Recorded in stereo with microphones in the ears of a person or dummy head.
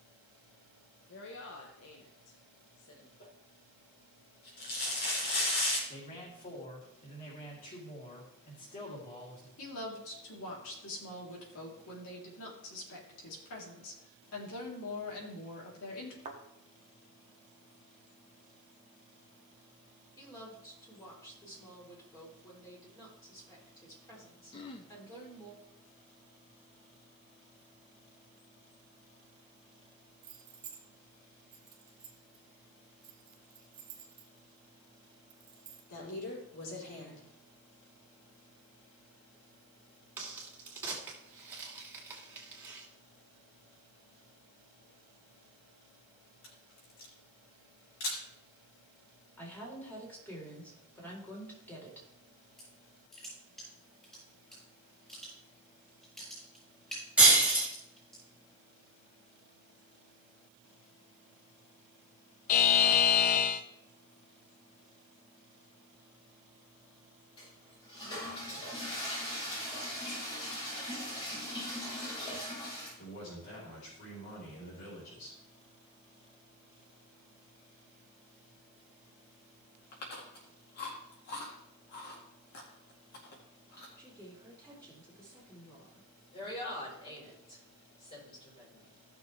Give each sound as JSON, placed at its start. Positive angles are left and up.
{"t": 1.1, "sound": "a woman speaking", "side_deg": 60, "distance_m": 1.2}
{"t": 3.2, "sound": "crumpling", "side_deg": 55, "distance_m": 4.5}
{"t": 5.9, "sound": "a man speaking", "side_deg": 40, "distance_m": 3.0}
{"t": 9.6, "sound": "a woman speaking", "side_deg": 80, "distance_m": 3.5}
{"t": 16.2, "sound": "a thud", "side_deg": -30, "distance_m": 1.2}
{"t": 20.2, "sound": "a woman speaking", "side_deg": 20, "distance_m": 4.0}
{"t": 24.5, "sound": "throat clearing", "side_deg": 30, "distance_m": 1.1}
{"t": 30.2, "sound": "keys jangling", "side_deg": -25, "distance_m": 1.5}
{"t": 35.9, "sound": "a woman speaking", "side_deg": 80, "distance_m": 4.0}
{"t": 40.2, "sound": "a crack", "side_deg": -10, "distance_m": 2.5}
{"t": 46.4, "sound": "a camera shutter", "side_deg": 65, "distance_m": 4.0}
{"t": 49.4, "sound": "a woman speaking", "side_deg": 10, "distance_m": 4.0}
{"t": 52.6, "sound": "crushing", "side_deg": 5, "distance_m": 6.0}
{"t": 57.2, "sound": "breaking glass", "side_deg": -5, "distance_m": 2.5}
{"t": 62.5, "sound": "a buzzer", "side_deg": 45, "distance_m": 0.6}
{"t": 67.4, "sound": "a toilet flushing", "side_deg": 30, "distance_m": 6.0}
{"t": 73.0, "sound": "a man speaking", "side_deg": 55, "distance_m": 4.5}
{"t": 79.9, "sound": "chewing", "side_deg": 50, "distance_m": 2.0}
{"t": 84.0, "sound": "a woman speaking", "side_deg": 10, "distance_m": 3.5}
{"t": 86.3, "sound": "a woman speaking", "side_deg": 30, "distance_m": 5.0}